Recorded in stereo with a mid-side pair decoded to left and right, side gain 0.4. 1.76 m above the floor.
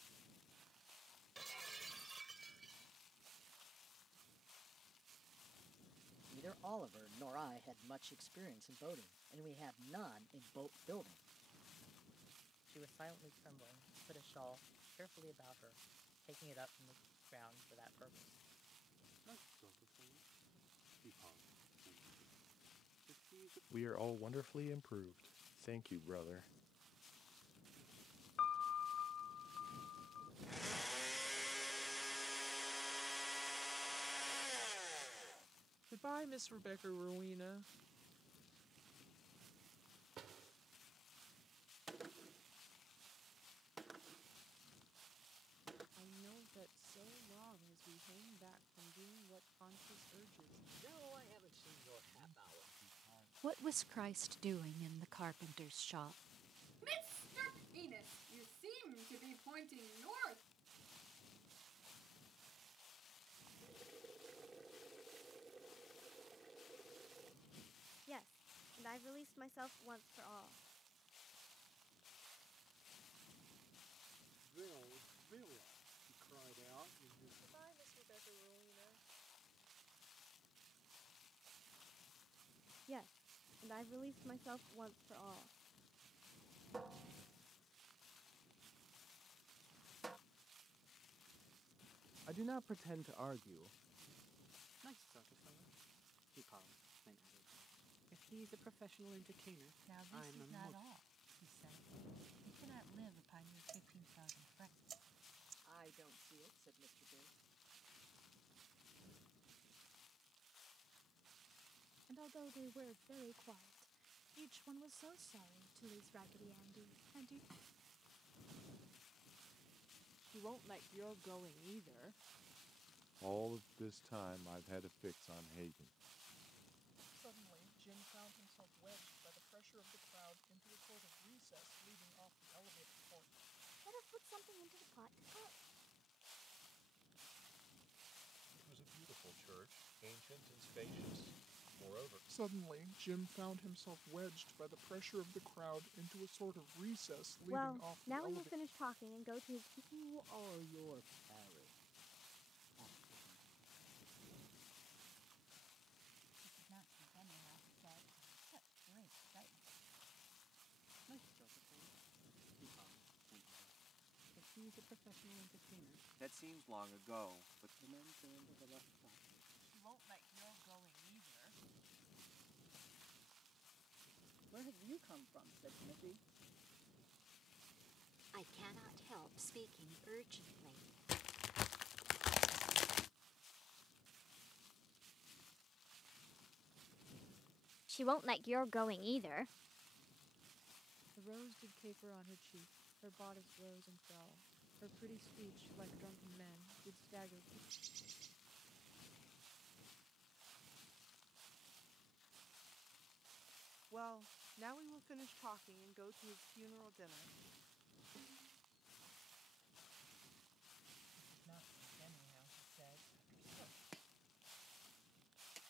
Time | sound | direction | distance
1.4 | breaking glass | 30° right | ?
6.3 | a man speaking | 30° right | ?
12.7 | a man speaking | 10° right | ?
19.2 | a man speaking | 55° right | ?
23.7 | a man speaking | 60° left | ?
28.4 | a piano | 60° left | ?
30.4 | a blender | straight ahead | ?
35.9 | a woman speaking | 30° right | ?
40.2 | a door slam | 65° right | ?
41.9 | a gunshot | 35° right | ?
46.0 | a woman speaking | 55° right | ?
50.7 | a man speaking | 55° right | ?
52.1 | a man speaking | 60° right | ?
53.4 | a woman speaking | 70° right | ?
56.8 | a shout | 70° right | ?
63.6 | boiling | 30° right | ?
68.1 | a woman speaking | 5° left | ?
74.4 | a man speaking | 55° right | ?
77.4 | a woman speaking | 60° right | ?
82.9 | a woman speaking | 30° right | ?
86.7 | a cupboard door | 30° right | ?
92.3 | a man speaking | 30° right | ?
94.8 | a man speaking | 35° right | ?
99.9 | a woman speaking | 65° right | ?
103.7 | dripping | 60° right | ?
105.6 | a woman speaking | 45° right | ?
112.1 | a woman speaking | 45° right | ?
117.5 | a snare drum | 20° right | ?
120.2 | a woman speaking | 15° right | ?
123.2 | a man speaking | 15° right | ?
127.2 | a woman speaking | 35° right | ?
133.8 | a woman speaking | 55° right | ?
138.6 | a man speaking | 45° right | ?
142.3 | a woman speaking | 50° right | ?
147.5 | a woman speaking | 15° left | ?
149.9 | a man speaking | 55° right | ?
156.4 | a woman speaking | 55° right | ?
161.1 | a man speaking | 30° right | ?
166.2 | a man speaking | 10° right | ?
167.8 | a man speaking | 50° right | ?
169.6 | a woman speaking | 60° right | ?
174.5 | a woman speaking | 65° right | ?
178.3 | a woman speaking | 35° right | ?
181.1 | a crack | 65° left | ?
187.9 | a woman speaking | 5° left | ?
191.2 | a woman speaking | 20° right | ?
197.7 | a bird | 65° right | ?
203.9 | a woman speaking | 45° right | ?
208.2 | a snare drum | 65° right | ?
211.2 | a woman speaking | 65° right | ?
213.9 | chopping | 20° right | ?